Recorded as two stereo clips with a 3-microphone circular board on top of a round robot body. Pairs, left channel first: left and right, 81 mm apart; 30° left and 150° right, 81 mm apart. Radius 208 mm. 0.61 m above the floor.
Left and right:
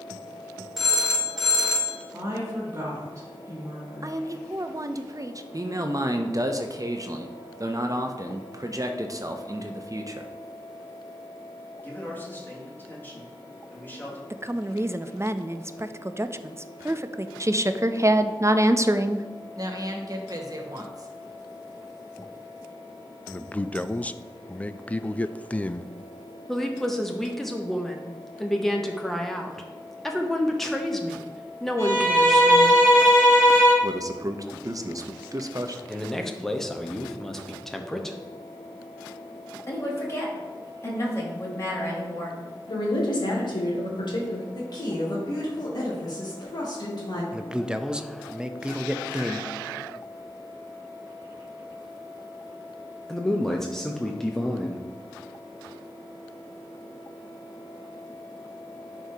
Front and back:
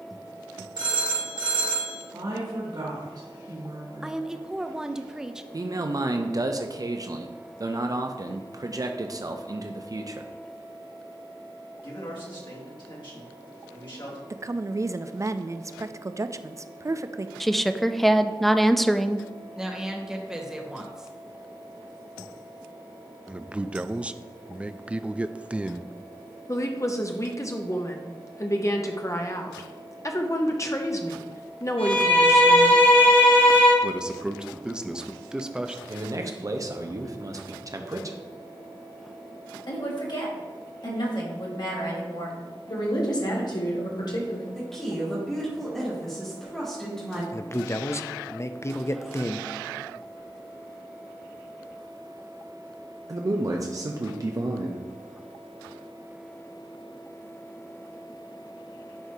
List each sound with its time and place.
0.8 s a phone ringing: straight behind, 1.7 m
2.1 s a woman speaking: 130° right, 2 m
4.0 s a woman speaking: 70° right, 0.7 m
5.5 s a man speaking: 120° right, 0.8 m
11.8 s a man speaking: 25° left, 2.5 m
14.3 s a woman speaking: 125° right, 0.6 m
17.4 s a woman speaking: 55° right, 0.6 m
19.6 s a woman speaking: 70° right, 1.5 m
23.3 s a man speaking: 150° left, 0.5 m
26.5 s a woman speaking: 5° left, 0.9 m
31.8 s a violin: 35° left, 2.0 m
33.8 s a man speaking: 70° right, 0.8 m
35.9 s a man speaking: 175° left, 1.0 m
39.7 s a woman speaking: 40° left, 2.5 m
42.7 s a woman speaking: 65° left, 2 m
44.5 s a woman speaking: 115° left, 1.9 m
47.3 s a man speaking: 15° right, 0.7 m
53.1 s a man speaking: 175° left, 0.8 m